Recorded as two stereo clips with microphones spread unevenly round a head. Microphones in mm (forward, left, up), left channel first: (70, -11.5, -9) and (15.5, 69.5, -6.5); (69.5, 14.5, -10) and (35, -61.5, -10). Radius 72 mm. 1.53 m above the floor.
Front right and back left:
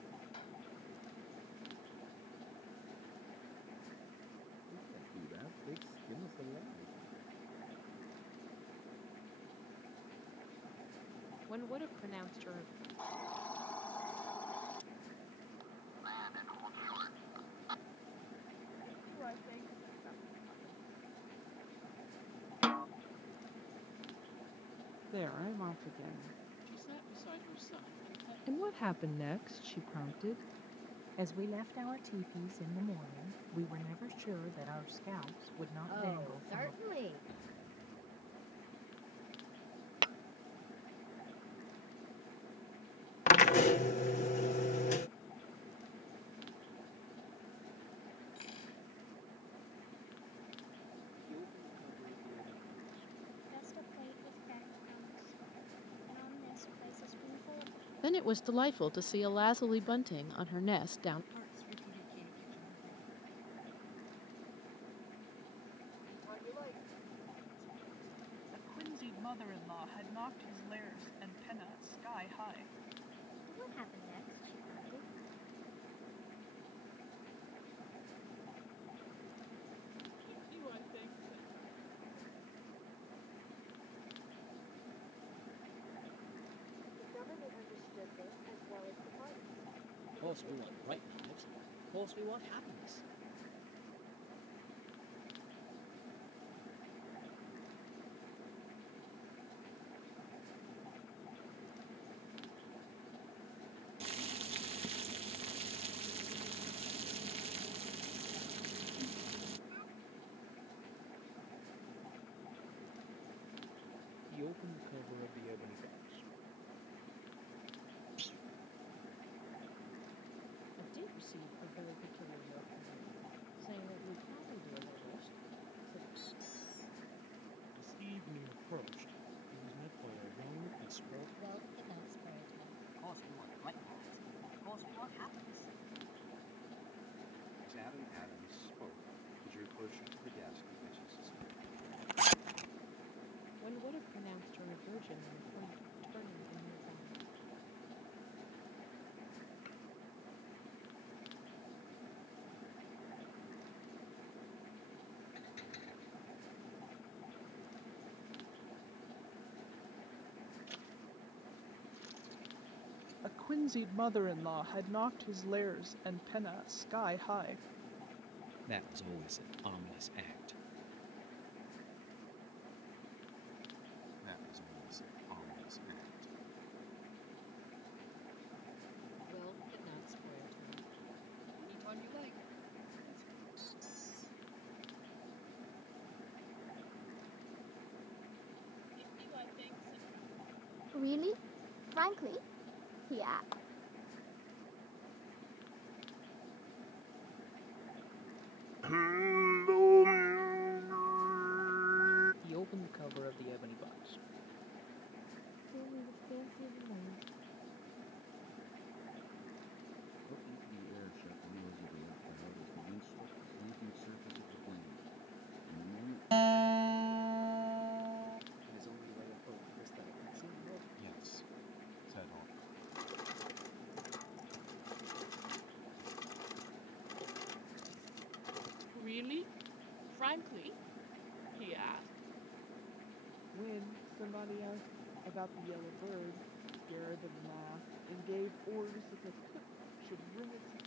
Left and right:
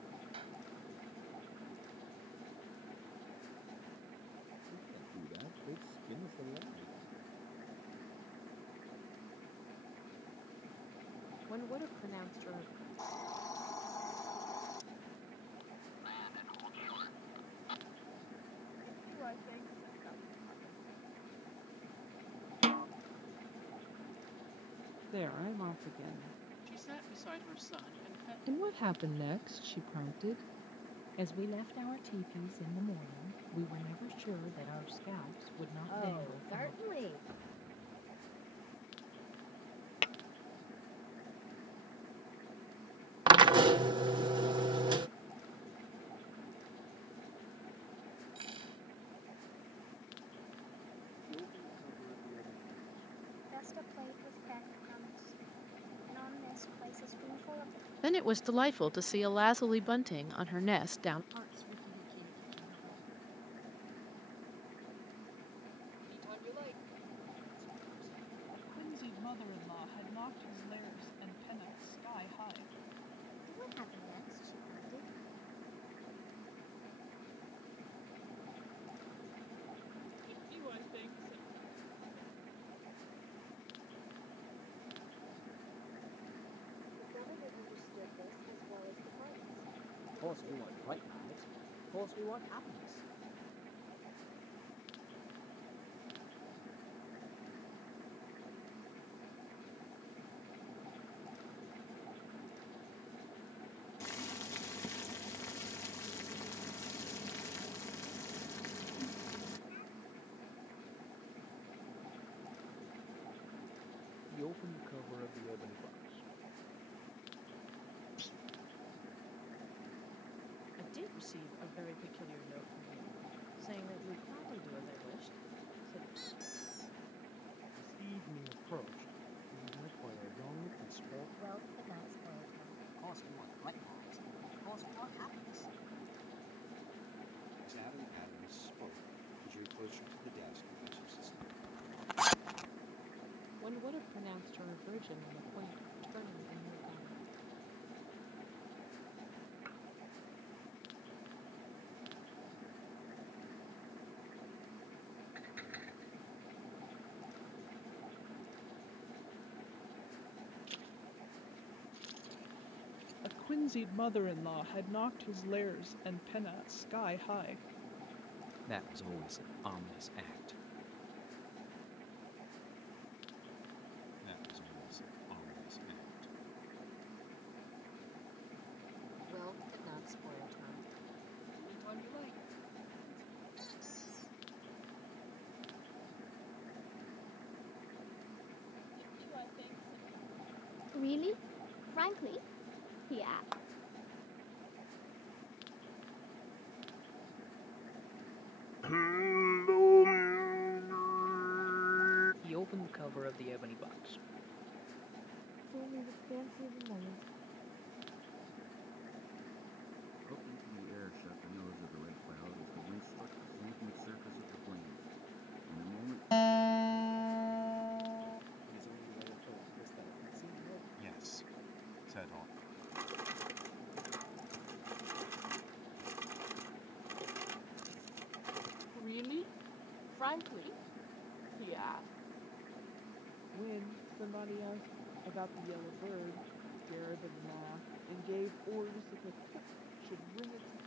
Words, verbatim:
Do that. It's goodness alive. One would have pronounced her. Land and hold short. Thank you, I think. There, I'm off again. She sat beside her son and fed him. And what happened next? She prompted. As we left our teepees in the morning, we were never sure that our scalps would not oh, dangle from certainly. A... She opened the cover of the oven mitts. Dust a plate with cracker crumbs. And on this, place a spoonful of the... Then it was delightful to see a lazuli bunting on her nest down... Hearts, repeated Katie, catching her breath. Anytime you like, answered Percy. A quinzied mother-in-law had knocked his lares and penna sky high. And what happened next? She prompted. Thank you, I think, said Captain Coffin. The government understood this as well as the parties. Of course we want bright lives. Of course we want happiness. He opened the cover of the ebony box. I did receive a very peculiar note from you, saying that you would gladly do as I wished, said... As evening approached, he was met by a young and sport... Wealth had not spoiled her. Of course we want bright lives. Of course we want happiness. As Adam Adams spoke, he drew closer to the desk at which his... One would have pronounced her a virgin on the point of turning into a goddess. A quinzied mother-in-law had knocked his lares and penna sky high. That was always an ominous act. That was always an ominous act. Wealth had not spoiled her. Anytime you like, answered the... Thank you, I think, said Captain Coffin. Really? Frankly? He asked. He opened the cover of the ebony box. It was only the fancy of a moment. Up into the air shot the nose of the red cloud as the wind struck the slanting surface of the flames. In a moment... And his only ray of hope was that it seemed more... Yes, said all. Really? Frankly? He asked. When somebody asked about the yellow bird, Garabin laughed and gave orders that the pip should ring its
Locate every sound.
0.3 s a clap: 115° right
4.7 s a man speaking: 165° right
11.5 s a woman speaking: 30° left
12.8 s a hiss: 20° left
15.6 s a man speaking: 75° left
18.8 s a woman speaking: 5° left
22.6 s a snare drum: 155° right
25.1 s a woman speaking: 170° right
26.7 s a woman speaking: 30° right
28.5 s a woman speaking: 140° right
31.2 s a woman speaking: 65° left
35.9 s a woman speaking: 110° left
37.3 s an explosion: 50° right
40.0 s tapping: 80° left
43.3 s a drill: 85° right
48.4 s cutlery clinking: 110° right
51.2 s a man speaking: 135° left
53.5 s a woman speaking: 55° right
58.0 s a woman speaking: 20° right
61.3 s a woman speaking: 75° right
66.0 s a woman speaking: 125° right
68.5 s a woman speaking: 45° left
73.5 s a woman speaking: 15° left
80.3 s a woman speaking: 115° right
87.0 s a woman speaking: 140° right
90.2 s a man speaking: 135° left
104.0 s boiling: 130° left
109.7 s a child speaking: 90° left
114.3 s a man speaking: 150° left
118.2 s a clunk: 125° left
120.8 s a woman speaking: 20° right
126.2 s a squeak: 30° right
127.8 s a man speaking: 145° left
131.4 s a woman speaking: 170° left
133.0 s a man speaking: 10° left
137.6 s a man speaking: 155° right
141.4 s a zipper: 160° left
143.6 s a woman speaking: 95° right
149.7 s a gunshot: 50° right
155.3 s dishes clattering: 45° right
160.7 s a zipper: 160° right
163.2 s a woman speaking: 75° left
168.7 s a man speaking: 155° left
174.2 s a man speaking: 70° left
179.3 s a woman speaking: 70° right
181.6 s a woman speaking: 115° left
183.6 s a squeak: 145° left
189.0 s a woman speaking: 125° left
190.9 s a woman speaking: 65° left
193.5 s a clap: 35° right
198.8 s singing: 95° left
202.4 s a man speaking: 15° right
205.6 s a woman speaking: 50° right
210.3 s a man speaking: 60° right
216.3 s a guitar: 120° left
218.7 s a man speaking: 80° left
221.0 s a man speaking: 25° right
222.6 s a drawer: 85° right
228.9 s a woman speaking: 135° left
233.5 s a woman speaking: 175° right